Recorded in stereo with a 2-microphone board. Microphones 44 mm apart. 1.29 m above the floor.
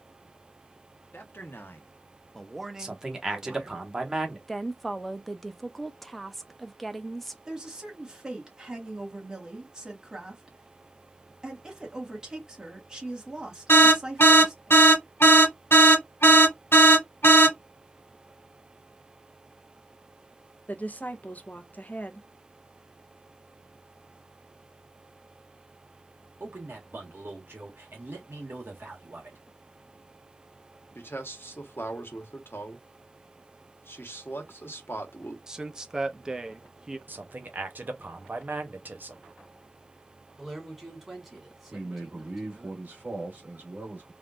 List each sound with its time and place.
1.1 s a man speaking: 70° left (ahead or behind), 1.0 m; by 3.8 s 40° right (ahead or behind), 1.3 m
2.8 s a man speaking: 15° right (ahead or behind), 0.9 m
4.5 s a woman speaking: centre (ahead or behind), 0.6 m
7.5 s a woman speaking: 15° right (ahead or behind), 1.6 m
13.7 s an alarm: 75° left (ahead or behind), 1.4 m
20.7 s a woman speaking: 40° left (ahead or behind), 0.6 m
26.4 s a man speaking: 65° right (ahead or behind), 1.6 m
30.9 s a man speaking: 70° left (ahead or behind), 1.1 m
35.5 s a man speaking: 15° right (ahead or behind), 0.5 m
37.1 s a man speaking: 50° right (ahead or behind), 0.9 m
40.4 s a man speaking: 10° right (ahead or behind), 1.5 m
41.7 s a man speaking: 45° right (ahead or behind), 1.7 m